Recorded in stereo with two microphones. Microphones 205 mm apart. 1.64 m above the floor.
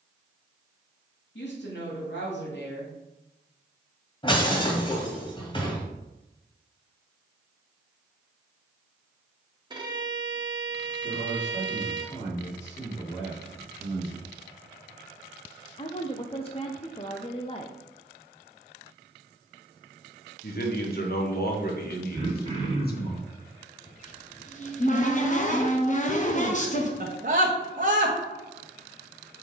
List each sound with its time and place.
1.4 s a woman speaking: 65° left (ahead or behind), 2.5 m
4.2 s breaking glass: 25° left (ahead or behind), 1.7 m
9.7 s a violin: 25° right (ahead or behind), 1.2 m
11.0 s a man speaking: 40° left (ahead or behind), 2.5 m
15.8 s a woman speaking: 30° left (ahead or behind), 0.5 m
20.4 s a man speaking: 55° left (ahead or behind), 1.4 m
22.1 s throat clearing: 30° right (ahead or behind), 1.7 m
23.9 s a cupboard door: 40° left (ahead or behind), 0.9 m
27.0 s a scream: 45° right (ahead or behind), 1.1 m